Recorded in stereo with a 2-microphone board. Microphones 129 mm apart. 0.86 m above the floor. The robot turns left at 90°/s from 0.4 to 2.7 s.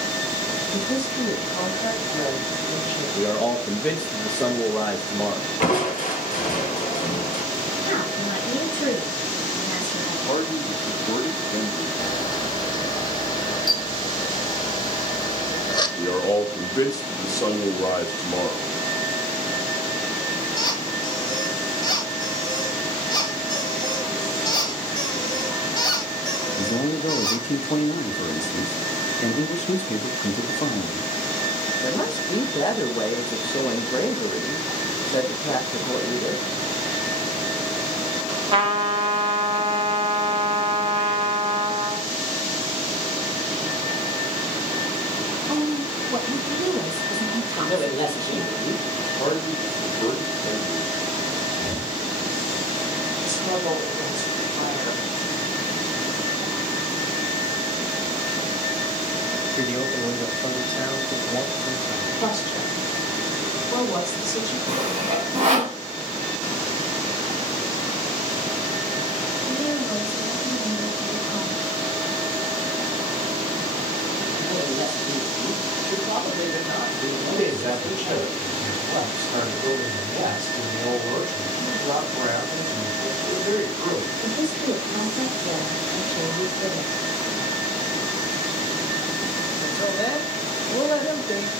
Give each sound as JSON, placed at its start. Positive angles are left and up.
{"t": 0.7, "sound": "a woman speaking", "azimuth_deg": 135, "distance_m": 1.4}
{"t": 3.2, "sound": "a man speaking", "side_deg": 10, "distance_m": 0.5}
{"t": 5.6, "sound": "crushing", "side_deg": 90, "distance_m": 1.1}
{"t": 7.8, "sound": "a woman speaking", "side_deg": 65, "distance_m": 1.3}
{"t": 10.3, "sound": "a man speaking", "side_deg": 55, "distance_m": 0.7}
{"t": 12.0, "sound": "a camera shutter", "side_deg": 35, "distance_m": 0.7}
{"t": 16.0, "sound": "a man speaking", "side_deg": 25, "distance_m": 0.8}
{"t": 20.6, "sound": "a squeak", "side_deg": 30, "distance_m": 0.9}
{"t": 26.6, "sound": "a man speaking", "side_deg": 55, "distance_m": 0.5}
{"t": 31.8, "sound": "a woman speaking", "side_deg": 30, "distance_m": 0.5}
{"t": 38.5, "sound": "a trumpet", "side_deg": -40, "distance_m": 0.6}
{"t": 45.5, "sound": "a woman speaking", "side_deg": -25, "distance_m": 0.9}
{"t": 47.6, "sound": "a man speaking", "side_deg": 45, "distance_m": 1.2}
{"t": 49.2, "sound": "a man speaking", "side_deg": 50, "distance_m": 1.6}
{"t": 51.6, "sound": "breathing", "side_deg": -80, "distance_m": 2.5}
{"t": 53.2, "sound": "a woman speaking", "side_deg": -65, "distance_m": 2.5}
{"t": 59.6, "sound": "a man speaking", "side_deg": 10, "distance_m": 0.8}
{"t": 62.2, "sound": "a woman speaking", "side_deg": 25, "distance_m": 1.8}
{"t": 64.7, "sound": "sawing", "side_deg": -55, "distance_m": 2.0}
{"t": 69.5, "sound": "a woman speaking", "side_deg": 30, "distance_m": 1.6}
{"t": 74.3, "sound": "a man speaking", "side_deg": -45, "distance_m": 1.2}
{"t": 77.2, "sound": "a man speaking", "side_deg": -75, "distance_m": 3.5}
{"t": 84.2, "sound": "a woman speaking", "side_deg": -80, "distance_m": 2.5}
{"t": 89.6, "sound": "a woman speaking", "side_deg": 30, "distance_m": 0.9}